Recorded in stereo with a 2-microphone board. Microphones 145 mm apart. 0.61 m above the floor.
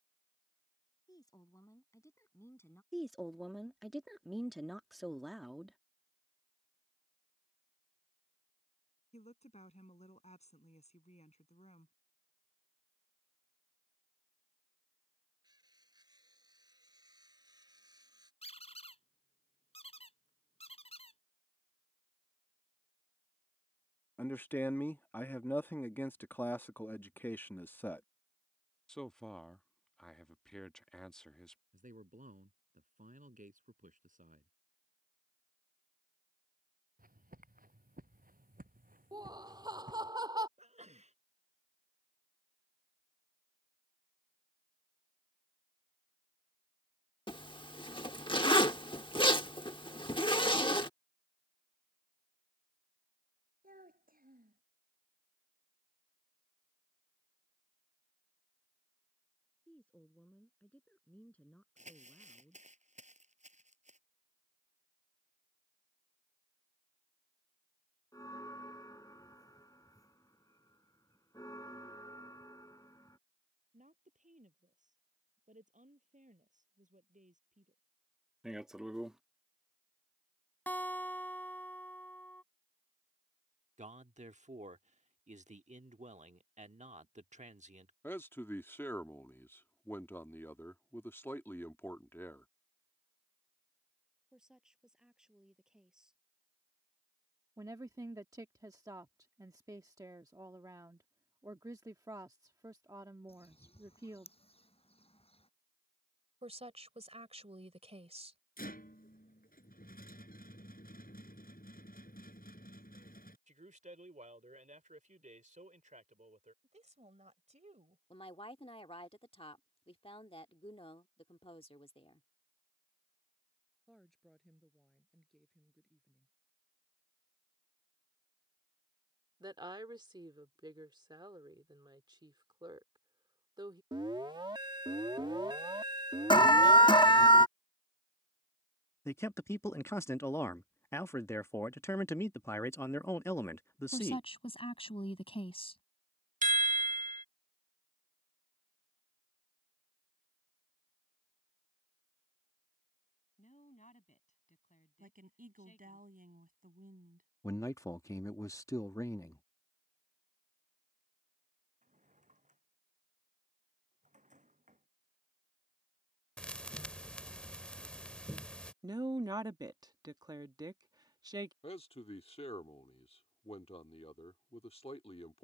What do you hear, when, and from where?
1.1 s a woman speaking: 25° left (ahead or behind); by 2.8 s 15° left (ahead or behind)
2.9 s a woman speaking: centre (ahead or behind)
9.1 s a woman speaking: 50° left (ahead or behind)
15.4 s cutlery clinking: 30° right (ahead or behind)
18.4 s a squeak: 45° left (ahead or behind)
24.2 s a man speaking: 15° left (ahead or behind)
28.9 s a man speaking: 5° left (ahead or behind)
31.7 s a man speaking: 65° right (ahead or behind)
37.0 s footsteps: 75° right (ahead or behind); by 40.1 s 60° right (ahead or behind)
39.1 s laughter: 25° right (ahead or behind)
40.6 s a sneeze: 50° right (ahead or behind)
47.3 s a zipper: 35° left (ahead or behind)
53.6 s a child speaking: 80° right
59.7 s a woman speaking: 10° left (ahead or behind)
61.8 s crumpling: 55° right (ahead or behind)
68.1 s a bell: 25° left (ahead or behind)
73.7 s a woman speaking: 60° right (ahead or behind)
78.4 s a man speaking: 5° right (ahead or behind)
80.7 s a guitar: 15° left (ahead or behind)
83.8 s a man speaking: 55° right (ahead or behind)
88.0 s a man speaking: 15° left (ahead or behind)
94.3 s a woman speaking: 5° right (ahead or behind)
97.6 s a woman speaking: 25° right (ahead or behind)
103.3 s a bird: 40° left (ahead or behind)
106.4 s a woman speaking: 45° right (ahead or behind)
108.6 s a rattle: 80° left
113.5 s a man speaking: 60° right (ahead or behind)
116.6 s a woman speaking: 50° right (ahead or behind)
118.1 s a woman speaking: 40° left (ahead or behind)
123.9 s a woman speaking: centre (ahead or behind)
129.4 s a woman speaking: 30° right (ahead or behind)
133.9 s an alarm: 30° right (ahead or behind)
136.3 s an alarm: 30° left (ahead or behind)
139.1 s a man speaking: 20° left (ahead or behind)
143.9 s a woman speaking: 40° left (ahead or behind)
146.4 s a chime: 60° right (ahead or behind)
153.4 s a woman speaking: 55° left (ahead or behind)
155.0 s a woman speaking: 70° right (ahead or behind)
157.4 s a man speaking: 20° left (ahead or behind)
161.8 s a drawer: 55° right (ahead or behind)
166.4 s a thud: 5° left (ahead or behind)
168.8 s a woman speaking: 25° right (ahead or behind)
171.6 s a man speaking: 40° left (ahead or behind)